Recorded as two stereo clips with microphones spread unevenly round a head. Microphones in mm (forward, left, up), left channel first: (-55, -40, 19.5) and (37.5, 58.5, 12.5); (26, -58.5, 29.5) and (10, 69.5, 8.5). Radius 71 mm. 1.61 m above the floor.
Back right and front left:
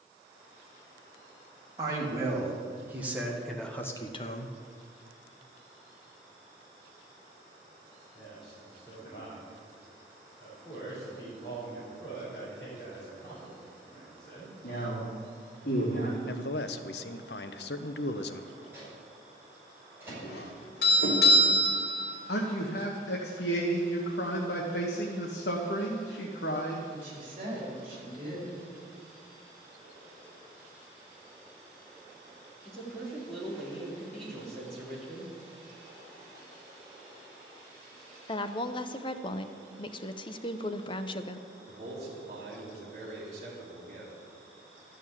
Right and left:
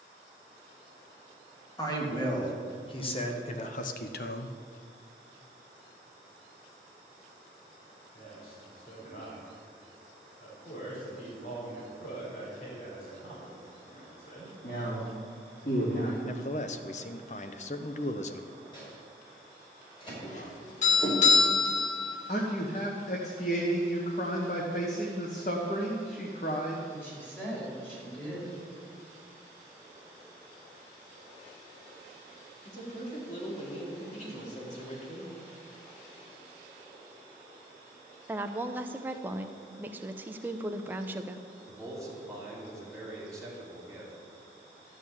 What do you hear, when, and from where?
1.8 s a man speaking: 20° right, 3 m; by 4.5 s 105° right, 0.8 m
8.1 s a man speaking: 50° right, 5.5 m
14.6 s a man speaking: 105° right, 3.5 m
16.2 s a man speaking: 125° right, 0.8 m
18.7 s a microwave: 30° right, 6 m
20.2 s a doorbell: 125° right, 3 m
22.3 s a man speaking: 125° right, 1.3 m
26.9 s a woman speaking: 5° right, 5 m
32.6 s a man speaking: 50° right, 3.5 m
38.3 s a woman speaking: straight behind, 0.6 m
41.7 s a man speaking: straight ahead, 3 m